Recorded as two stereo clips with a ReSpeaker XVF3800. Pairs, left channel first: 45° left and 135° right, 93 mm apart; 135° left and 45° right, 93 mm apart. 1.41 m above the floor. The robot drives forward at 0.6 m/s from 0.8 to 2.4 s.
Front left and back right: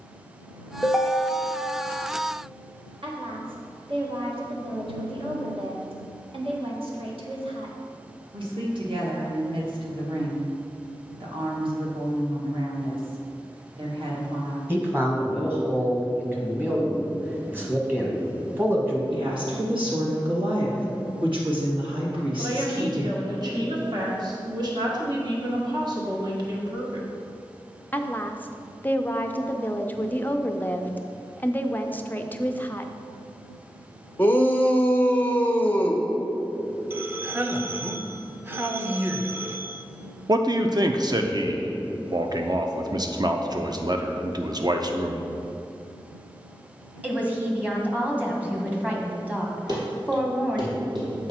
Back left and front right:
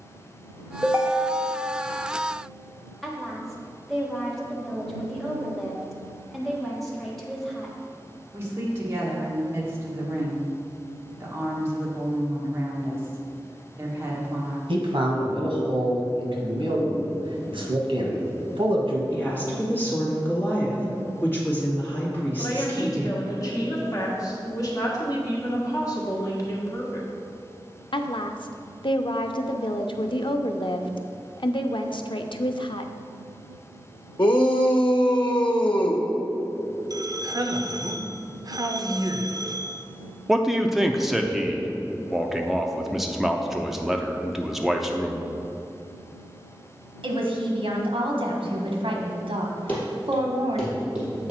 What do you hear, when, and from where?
0.8 s a ringtone: 25° right, 0.7 m; by 1.6 s 140° right, 0.7 m
3.0 s a woman speaking: 135° right, 1.5 m
8.3 s a woman speaking: 110° right, 1.5 m
14.7 s a man speaking: 65° right, 1.6 m
19.1 s a woman speaking: 155° right, 2.0 m
22.4 s a woman speaking: 175° right, 1.4 m
27.9 s a woman speaking: 115° left, 0.5 m
34.2 s a shout: 115° left, 0.9 m
36.9 s a man speaking: 75° right, 0.6 m
40.3 s a man speaking: 130° right, 0.5 m
47.0 s a woman speaking: 60° right, 1.2 m
49.7 s running footsteps: 160° right, 2.5 m; by 51.3 s 120° right, 3.5 m